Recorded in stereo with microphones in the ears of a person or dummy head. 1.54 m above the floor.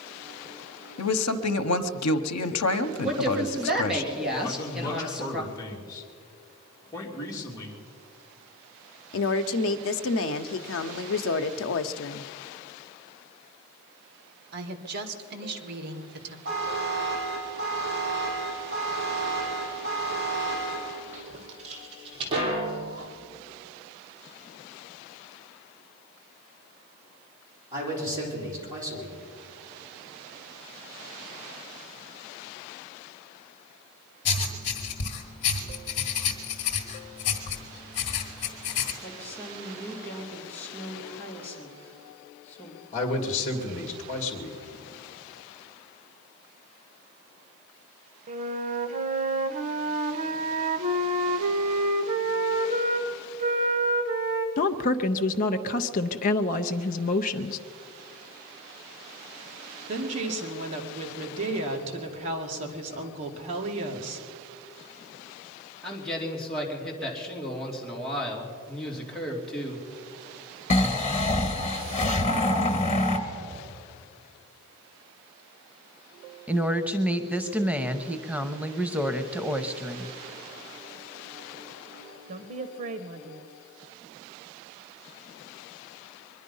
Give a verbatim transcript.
There was something at once guilty and triumphant what about his expression. What difference does that make, he asked, in honest surprise. Quite recently. In order to meet this demand, he commonly resorted to oystering. I had just finished reading the Temple. I went to symphonies twice a week. I went to symphonies twice a week. John Perkins was not accustomed to analyzing his emotions. Then Jason went up with Medea to the palace of his uncle Peleus. I'm getting so I can hit that shingle once in a while, and use a curve too. In order to meet this demand, he commonly resorted to oystering. Don't be afraid, my dear.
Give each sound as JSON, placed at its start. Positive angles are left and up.
{"t": 1.0, "sound": "a woman speaking", "side_deg": 80, "distance_m": 1.0}
{"t": 3.0, "sound": "a woman speaking", "side_deg": -5, "distance_m": 3.0}
{"t": 4.4, "sound": "a man speaking", "side_deg": 20, "distance_m": 3.0}
{"t": 9.1, "sound": "a woman speaking", "side_deg": 65, "distance_m": 0.7}
{"t": 14.5, "sound": "a woman speaking", "side_deg": -55, "distance_m": 1.7}
{"t": 16.4, "sound": "a buzzer", "side_deg": -70, "distance_m": 7.0}
{"t": 21.1, "sound": "footsteps", "side_deg": -40, "distance_m": 2.5}
{"t": 27.7, "sound": "a man speaking", "side_deg": -20, "distance_m": 5.0}
{"t": 34.2, "sound": "writing", "side_deg": 35, "distance_m": 1.7}
{"t": 39.0, "sound": "a woman speaking", "side_deg": 10, "distance_m": 2.5}
{"t": 42.9, "sound": "a man speaking", "side_deg": 40, "distance_m": 2.0}
{"t": 48.3, "sound": "a flute", "side_deg": -35, "distance_m": 0.8}
{"t": 54.6, "sound": "a woman speaking", "side_deg": 45, "distance_m": 0.6}
{"t": 59.9, "sound": "a woman speaking", "side_deg": -40, "distance_m": 2.0}
{"t": 65.8, "sound": "a man speaking", "side_deg": 5, "distance_m": 3.0}
{"t": 70.7, "sound": "snoring", "side_deg": 30, "distance_m": 1.1}
{"t": 76.5, "sound": "a woman speaking", "side_deg": -10, "distance_m": 0.7}
{"t": 82.3, "sound": "a woman speaking", "side_deg": -40, "distance_m": 0.6}